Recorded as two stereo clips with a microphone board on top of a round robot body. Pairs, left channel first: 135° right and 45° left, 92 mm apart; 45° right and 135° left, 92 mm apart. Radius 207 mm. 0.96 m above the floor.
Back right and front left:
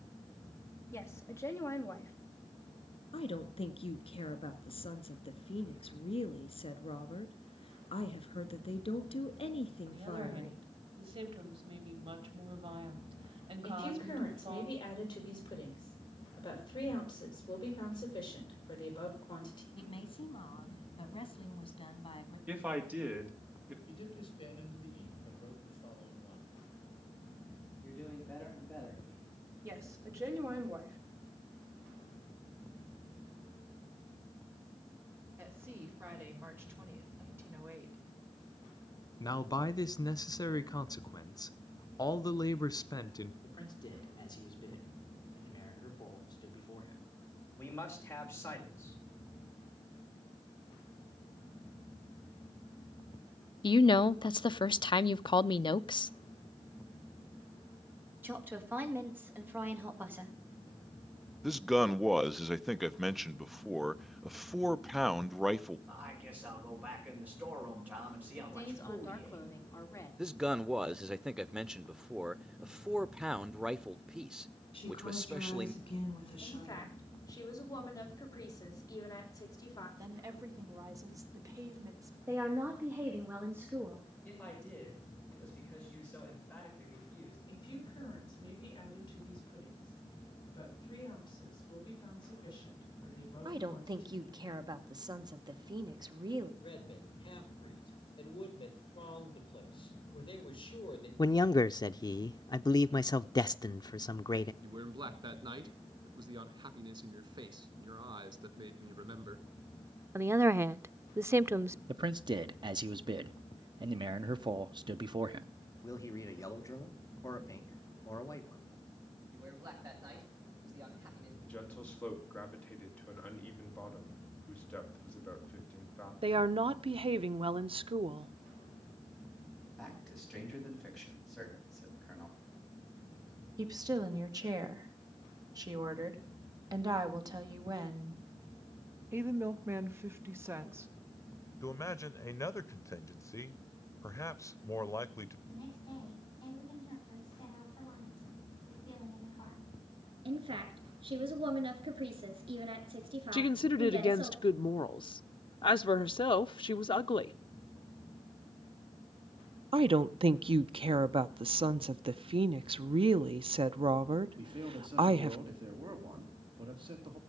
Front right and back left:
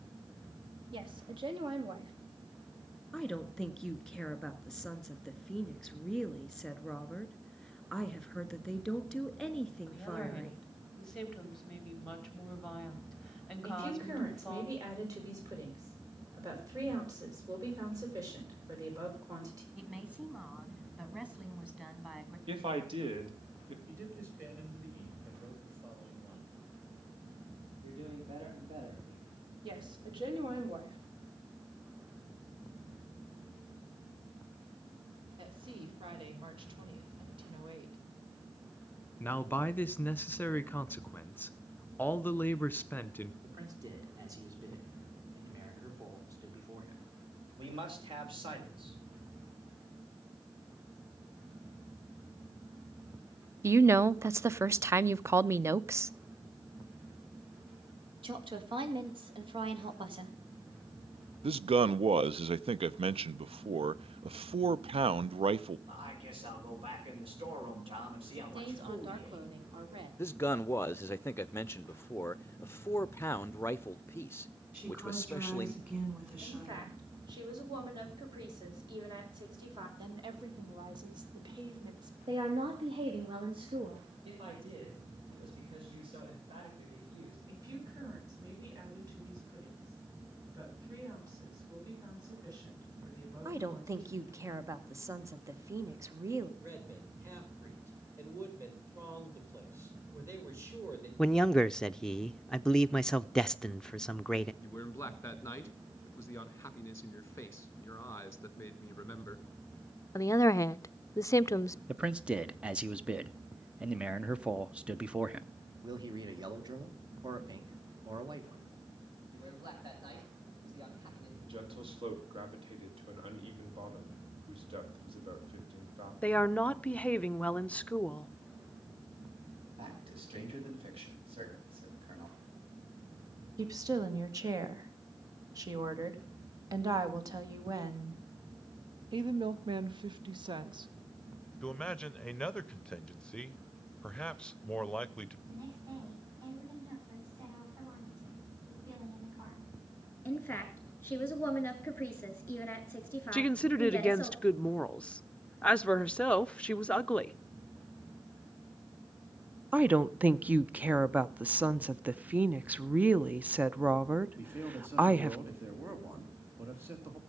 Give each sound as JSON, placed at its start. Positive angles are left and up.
{"t": 0.9, "sound": "a woman speaking", "azimuth_deg": 160, "distance_m": 2.0}
{"t": 3.1, "sound": "a woman speaking", "azimuth_deg": -130, "distance_m": 1.7}
{"t": 9.9, "sound": "a woman speaking", "azimuth_deg": 40, "distance_m": 3.5}
{"t": 13.6, "sound": "a woman speaking", "azimuth_deg": -175, "distance_m": 6.0}
{"t": 19.8, "sound": "a woman speaking", "azimuth_deg": -145, "distance_m": 2.5}
{"t": 22.5, "sound": "a man speaking", "azimuth_deg": 115, "distance_m": 3.0}
{"t": 23.9, "sound": "a man speaking", "azimuth_deg": -165, "distance_m": 5.0}
{"t": 27.8, "sound": "a man speaking", "azimuth_deg": 145, "distance_m": 3.5}
{"t": 29.6, "sound": "a woman speaking", "azimuth_deg": 105, "distance_m": 4.0}
{"t": 35.4, "sound": "a woman speaking", "azimuth_deg": 110, "distance_m": 3.5}
{"t": 39.2, "sound": "a man speaking", "azimuth_deg": -105, "distance_m": 1.1}
{"t": 43.4, "sound": "a man speaking", "azimuth_deg": -175, "distance_m": 3.5}
{"t": 47.6, "sound": "a man speaking", "azimuth_deg": 160, "distance_m": 3.5}
{"t": 53.6, "sound": "a woman speaking", "azimuth_deg": -165, "distance_m": 0.5}
{"t": 58.2, "sound": "a woman speaking", "azimuth_deg": 115, "distance_m": 2.5}
{"t": 61.4, "sound": "a man speaking", "azimuth_deg": 135, "distance_m": 0.5}
{"t": 65.9, "sound": "a man speaking", "azimuth_deg": 120, "distance_m": 6.0}
{"t": 68.5, "sound": "a woman speaking", "azimuth_deg": 165, "distance_m": 2.5}
{"t": 70.2, "sound": "a man speaking", "azimuth_deg": -25, "distance_m": 0.7}
{"t": 74.7, "sound": "a woman speaking", "azimuth_deg": -155, "distance_m": 6.5}
{"t": 76.4, "sound": "a woman speaking", "azimuth_deg": 170, "distance_m": 4.5}
{"t": 80.0, "sound": "a woman speaking", "azimuth_deg": 100, "distance_m": 2.5}
{"t": 82.3, "sound": "a woman speaking", "azimuth_deg": 110, "distance_m": 2.0}
{"t": 84.2, "sound": "a man speaking", "azimuth_deg": 150, "distance_m": 6.5}
{"t": 87.5, "sound": "a woman speaking", "azimuth_deg": -175, "distance_m": 9.5}
{"t": 93.5, "sound": "a woman speaking", "azimuth_deg": 80, "distance_m": 1.6}
{"t": 96.6, "sound": "a man speaking", "azimuth_deg": -165, "distance_m": 4.0}
{"t": 101.2, "sound": "a man speaking", "azimuth_deg": -125, "distance_m": 0.6}
{"t": 104.6, "sound": "a man speaking", "azimuth_deg": 20, "distance_m": 1.9}
{"t": 110.2, "sound": "a woman speaking", "azimuth_deg": -5, "distance_m": 0.6}
{"t": 111.9, "sound": "a man speaking", "azimuth_deg": 60, "distance_m": 0.8}
{"t": 115.8, "sound": "a man speaking", "azimuth_deg": 175, "distance_m": 1.6}
{"t": 119.3, "sound": "a man speaking", "azimuth_deg": 95, "distance_m": 6.5}
{"t": 121.4, "sound": "a man speaking", "azimuth_deg": 150, "distance_m": 3.5}
{"t": 126.2, "sound": "a woman speaking", "azimuth_deg": 30, "distance_m": 0.6}
{"t": 129.8, "sound": "a man speaking", "azimuth_deg": 140, "distance_m": 6.5}
{"t": 133.6, "sound": "a woman speaking", "azimuth_deg": 90, "distance_m": 2.0}
{"t": 139.1, "sound": "a woman speaking", "azimuth_deg": 110, "distance_m": 1.2}
{"t": 141.6, "sound": "a man speaking", "azimuth_deg": -115, "distance_m": 1.0}
{"t": 145.5, "sound": "a woman speaking", "azimuth_deg": -175, "distance_m": 9.5}
{"t": 150.2, "sound": "a woman speaking", "azimuth_deg": 25, "distance_m": 3.5}
{"t": 153.3, "sound": "a woman speaking", "azimuth_deg": -120, "distance_m": 0.5}
{"t": 159.7, "sound": "a woman speaking", "azimuth_deg": 65, "distance_m": 0.6}
{"t": 164.4, "sound": "a man speaking", "azimuth_deg": 70, "distance_m": 2.5}